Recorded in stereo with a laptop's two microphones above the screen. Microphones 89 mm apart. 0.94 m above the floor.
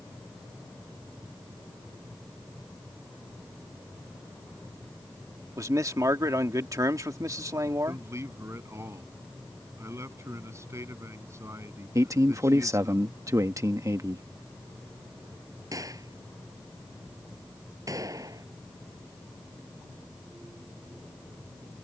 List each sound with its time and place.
5.6 s a man speaking: 40° right (ahead or behind)
7.8 s a man speaking: 30° right (ahead or behind)
11.9 s a man speaking: 35° right (ahead or behind)
15.7 s a gunshot: 40° right (ahead or behind)